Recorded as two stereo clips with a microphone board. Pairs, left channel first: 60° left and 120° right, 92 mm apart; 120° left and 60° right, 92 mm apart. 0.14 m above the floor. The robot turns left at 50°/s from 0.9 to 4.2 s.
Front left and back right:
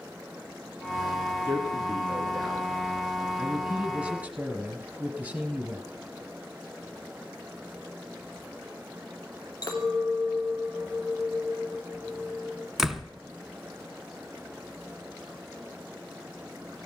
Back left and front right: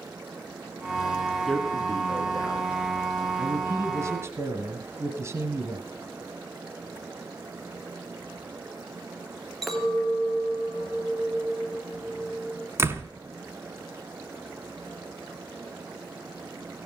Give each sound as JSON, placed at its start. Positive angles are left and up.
{"t": 1.5, "sound": "a man speaking", "azimuth_deg": -150, "distance_m": 2.0}
{"t": 3.4, "sound": "a man speaking", "azimuth_deg": -25, "distance_m": 1.6}
{"t": 9.6, "sound": "a clink", "azimuth_deg": 30, "distance_m": 1.4}
{"t": 12.8, "sound": "a door slam", "azimuth_deg": -35, "distance_m": 0.9}